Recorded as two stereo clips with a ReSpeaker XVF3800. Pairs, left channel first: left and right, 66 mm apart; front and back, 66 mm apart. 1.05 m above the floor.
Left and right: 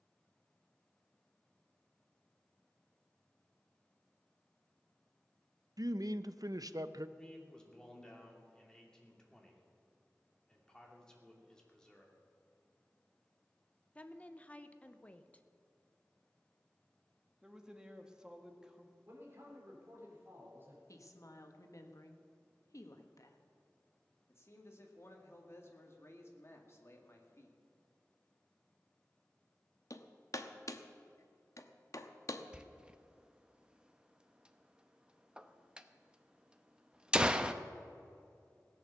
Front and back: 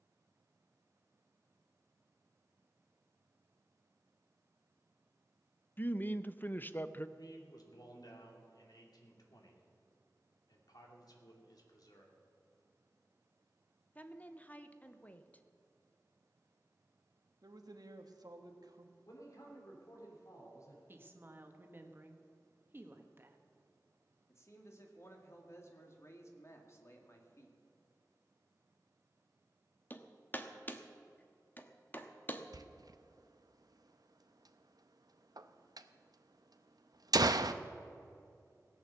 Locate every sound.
5.8 s a man speaking: 65° right, 0.6 m
7.2 s a man speaking: 15° left, 2.5 m
13.9 s a woman speaking: 40° left, 0.8 m
17.4 s a man speaking: 165° right, 1.4 m
19.1 s a man speaking: 35° right, 4 m
20.9 s a woman speaking: 125° left, 1.3 m
24.3 s a man speaking: 45° left, 2 m
29.9 s hammering: 60° left, 0.9 m
32.5 s a door slam: 160° right, 0.6 m